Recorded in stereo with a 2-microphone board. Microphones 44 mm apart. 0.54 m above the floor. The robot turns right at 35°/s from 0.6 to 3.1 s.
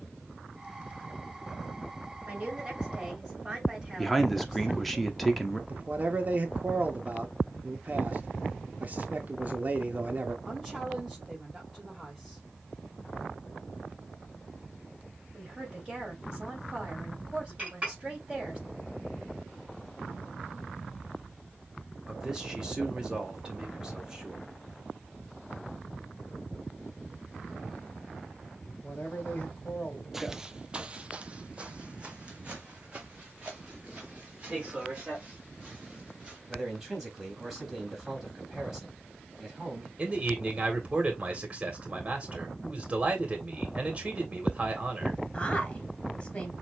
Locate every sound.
2.3 s a woman speaking: 40° right (ahead or behind), 4 m; by 5.0 s 10° right (ahead or behind), 4 m
4.0 s a man speaking: 5° left (ahead or behind), 0.9 m
5.7 s a man speaking: 35° right (ahead or behind), 1.0 m
10.5 s a woman speaking: 10° right (ahead or behind), 2.5 m
15.3 s a woman speaking: 20° right (ahead or behind), 3.5 m
17.6 s a clink: 25° right (ahead or behind), 4 m
22.1 s a man speaking: 15° right (ahead or behind), 1.8 m
28.6 s a man speaking: 30° left (ahead or behind), 2 m
30.1 s footsteps: 10° right (ahead or behind), 0.6 m; by 36.4 s 25° right (ahead or behind), 4 m
36.5 s a man speaking: 10° right (ahead or behind), 3 m
40.0 s a man speaking: 25° right (ahead or behind), 1.8 m
45.3 s a woman speaking: 15° left (ahead or behind), 2 m